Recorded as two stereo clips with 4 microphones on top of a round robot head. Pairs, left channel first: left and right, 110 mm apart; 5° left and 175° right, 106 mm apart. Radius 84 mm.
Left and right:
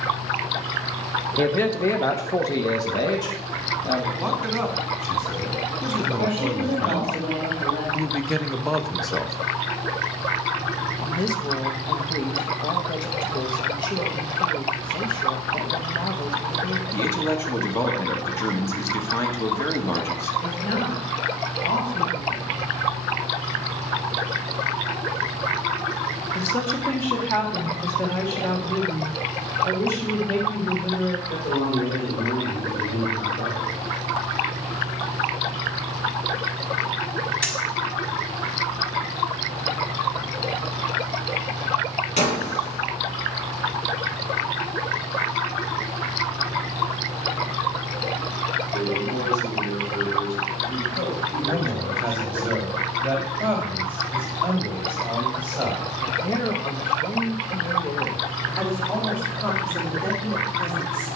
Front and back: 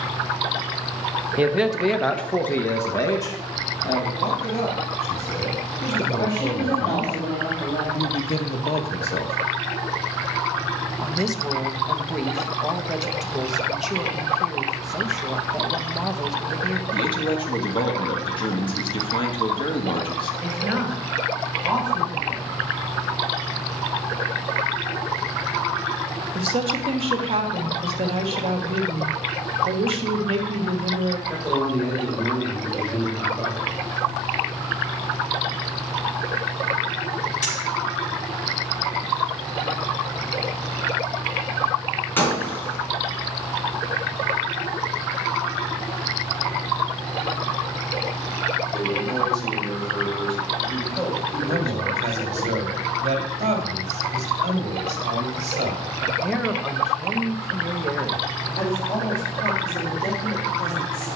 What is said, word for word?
He appeared to be about forty years of age. Um, Lock it up, she said. There's no question in that. He'll be getting above himself. On his word of grief, all vegetables chewed and killed so short that one marveled who could hear them. The intellectual development of the Germans is defined to a very large extent. Yeah, awfully. If such a thing should happen as that I should outlive you, I wish you would make me the winner of... Kept along the edge of the line with the end of my project. They were noticing in their furthers repelled Homework has observed that progress is always on the side. An air of uncanny familiarity. And is almost conscious of a definite presence.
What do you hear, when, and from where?
1.4 s a man speaking: 140° left, 0.9 m; by 4.1 s 45° left, 1.6 m
4.2 s a man speaking: 5° right, 2.5 m
6.2 s a woman speaking: 60° left, 5 m
7.9 s a man speaking: straight ahead, 0.9 m
11.0 s a woman speaking: 100° left, 1.1 m
16.9 s a man speaking: 30° left, 1.5 m
20.4 s a woman speaking: 105° left, 4.5 m
26.4 s a woman speaking: 160° left, 1.4 m
31.3 s a man speaking: 105° left, 4 m
37.4 s a dropped coin: 10° left, 3.5 m
42.2 s breaking glass: 75° left, 3.5 m
48.7 s a man speaking: 90° left, 5 m
51.5 s a man speaking: 165° right, 1.5 m
56.0 s a man speaking: 100° left, 1.1 m
58.6 s a woman speaking: 30° left, 2.5 m